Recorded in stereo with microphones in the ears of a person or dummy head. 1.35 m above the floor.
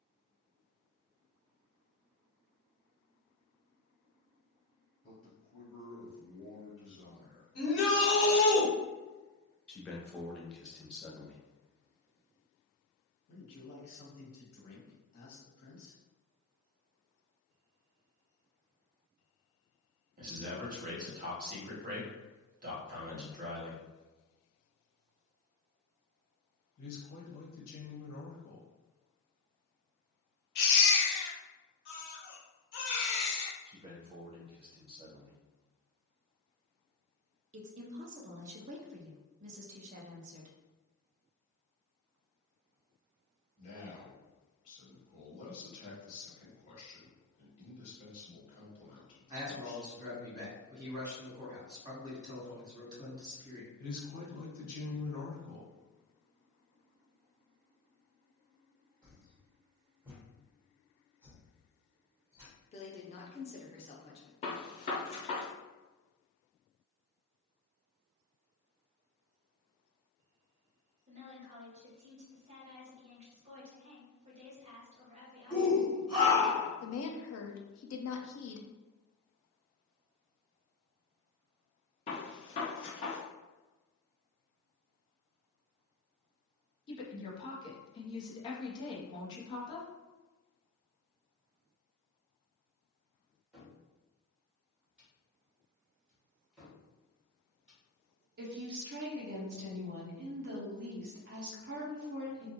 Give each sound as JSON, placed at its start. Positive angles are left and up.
{"t": 5.0, "sound": "a man speaking", "side_deg": 25, "distance_m": 0.8}
{"t": 7.5, "sound": "a shout", "side_deg": 60, "distance_m": 1.3}
{"t": 9.7, "sound": "a man speaking", "side_deg": 10, "distance_m": 0.7}
{"t": 13.3, "sound": "a man speaking", "side_deg": 55, "distance_m": 1.4}
{"t": 20.2, "sound": "a man speaking", "side_deg": -45, "distance_m": 1.0}
{"t": 26.8, "sound": "a man speaking", "side_deg": 55, "distance_m": 1.4}
{"t": 30.6, "sound": "a baby crying", "side_deg": 65, "distance_m": 1.1}
{"t": 33.6, "sound": "a man speaking", "side_deg": -30, "distance_m": 0.5}
{"t": 37.5, "sound": "a woman speaking", "side_deg": -35, "distance_m": 0.5}
{"t": 43.6, "sound": "a man speaking", "side_deg": 35, "distance_m": 1.3}
{"t": 49.3, "sound": "a man speaking", "side_deg": -20, "distance_m": 1.4}
{"t": 53.8, "sound": "a man speaking", "side_deg": 50, "distance_m": 1.4}
{"t": 59.0, "sound": "a whoosh", "side_deg": -10, "distance_m": 1.3}
{"t": 62.7, "sound": "a woman speaking", "side_deg": 30, "distance_m": 0.6}
{"t": 64.4, "sound": "a gunshot", "side_deg": 30, "distance_m": 0.6}
{"t": 71.1, "sound": "a woman speaking", "side_deg": -35, "distance_m": 1.0}
{"t": 75.5, "sound": "a shout", "side_deg": -5, "distance_m": 1.4}
{"t": 76.8, "sound": "a woman speaking", "side_deg": 85, "distance_m": 0.5}
{"t": 82.1, "sound": "a gunshot", "side_deg": 35, "distance_m": 1.0}
{"t": 86.9, "sound": "a woman speaking", "side_deg": 30, "distance_m": 0.8}
{"t": 93.5, "sound": "a cupboard door", "side_deg": -5, "distance_m": 1.4}
{"t": 98.4, "sound": "a woman speaking", "side_deg": -55, "distance_m": 0.8}